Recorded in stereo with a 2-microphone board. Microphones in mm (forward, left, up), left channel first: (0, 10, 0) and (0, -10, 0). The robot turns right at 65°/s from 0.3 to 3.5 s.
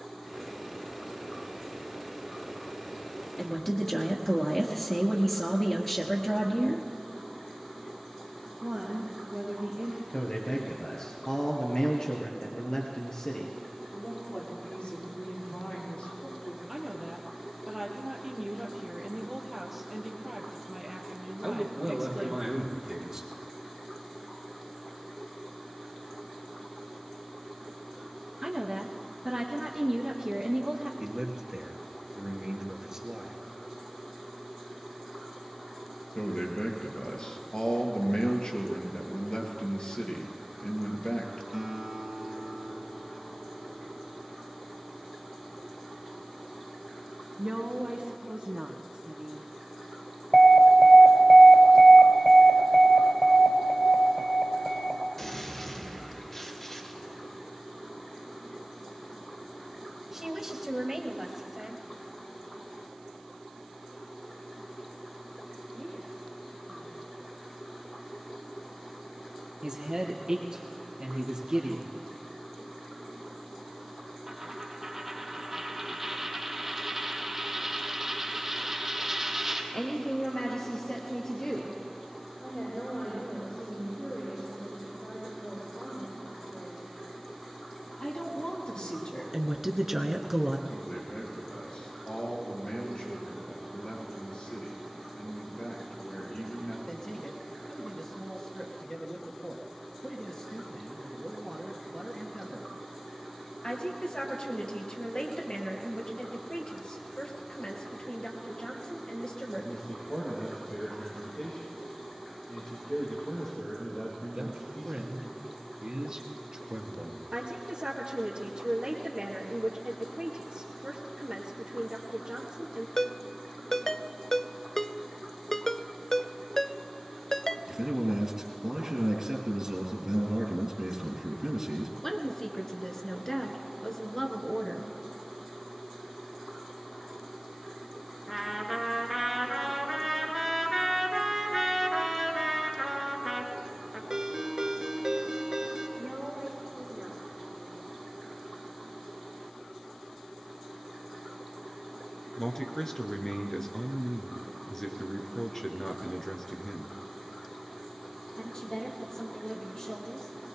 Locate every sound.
3.4 s a woman speaking: 15° left (ahead or behind), 1.5 m; by 6.9 s 10° left (ahead or behind), 1.5 m
8.6 s a woman speaking: 30° right (ahead or behind), 4 m
10.1 s a man speaking: 50° left (ahead or behind), 1.8 m
13.8 s a woman speaking: 75° left (ahead or behind), 6 m
16.7 s a woman speaking: 10° right (ahead or behind), 2.5 m
21.4 s a man speaking: 20° right (ahead or behind), 3.5 m
28.4 s a woman speaking: 35° right (ahead or behind), 1.6 m
31.0 s a man speaking: 35° right (ahead or behind), 2 m
36.1 s a man speaking: 50° left (ahead or behind), 2.5 m
41.5 s a guitar: 10° right (ahead or behind), 1.8 m
47.4 s a woman speaking: 60° right (ahead or behind), 2.5 m
50.3 s an alarm: 15° left (ahead or behind), 2 m
55.2 s a gunshot: 15° left (ahead or behind), 2 m
60.1 s a woman speaking: 20° right (ahead or behind), 1.9 m
65.7 s a woman speaking: 40° left (ahead or behind), 6.5 m
69.6 s a man speaking: 40° right (ahead or behind), 3 m
74.3 s a dropped coin: 15° right (ahead or behind), 2.0 m
79.7 s a woman speaking: 40° left (ahead or behind), 1.9 m
82.4 s a woman speaking: 70° left (ahead or behind), 5.5 m
88.0 s a woman speaking: 65° left (ahead or behind), 4 m
89.3 s a woman speaking: 20° right (ahead or behind), 1.1 m
90.7 s a man speaking: 65° left (ahead or behind), 6.5 m
96.9 s a man speaking: 35° left (ahead or behind), 2 m
103.6 s a woman speaking: 55° left (ahead or behind), 2.5 m
109.5 s a man speaking: 40° left (ahead or behind), 4 m
114.3 s a man speaking: 50° right (ahead or behind), 2.5 m
117.3 s a woman speaking: 60° right (ahead or behind), 2.5 m
123.0 s a ringtone: 25° left (ahead or behind), 0.5 m
127.7 s a man speaking: 30° right (ahead or behind), 2.5 m
132.0 s a woman speaking: 20° left (ahead or behind), 1.5 m
138.3 s a trumpet: 5° right (ahead or behind), 1.7 m
144.1 s a ringtone: 35° right (ahead or behind), 1.1 m
146.0 s a woman speaking: 10° right (ahead or behind), 6 m
152.4 s a man speaking: 25° left (ahead or behind), 1.4 m
158.3 s a woman speaking: 40° left (ahead or behind), 4 m